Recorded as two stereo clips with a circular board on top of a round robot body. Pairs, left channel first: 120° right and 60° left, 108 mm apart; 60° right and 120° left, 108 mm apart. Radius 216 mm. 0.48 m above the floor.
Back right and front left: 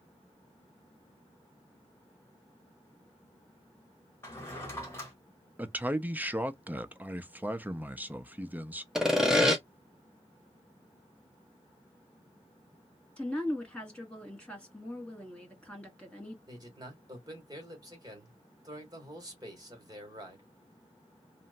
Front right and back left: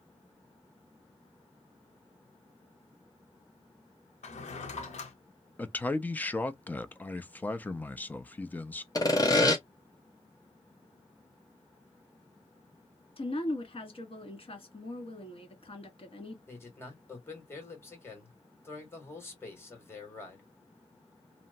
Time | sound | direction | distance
4.2 | a drawer | 50° right | 1.0 m
5.6 | a man speaking | straight ahead | 0.7 m
8.9 | sawing | 25° right | 1.5 m
13.2 | a woman speaking | 40° right | 2 m
16.5 | a man speaking | 5° left | 1.9 m